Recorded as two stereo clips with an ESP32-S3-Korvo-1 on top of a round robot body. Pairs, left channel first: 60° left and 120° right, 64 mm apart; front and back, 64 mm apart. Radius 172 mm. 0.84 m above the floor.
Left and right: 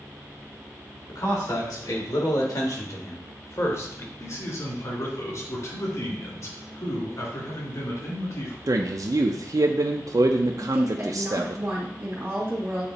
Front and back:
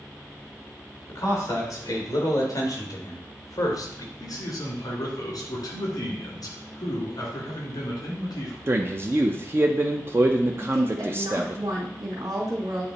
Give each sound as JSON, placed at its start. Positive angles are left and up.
{"t": 1.1, "sound": "a man speaking", "azimuth_deg": 40, "distance_m": 3.0}
{"t": 4.2, "sound": "a man speaking", "azimuth_deg": 20, "distance_m": 2.5}
{"t": 8.7, "sound": "a man speaking", "azimuth_deg": -130, "distance_m": 0.7}
{"t": 10.6, "sound": "a woman speaking", "azimuth_deg": -175, "distance_m": 2.0}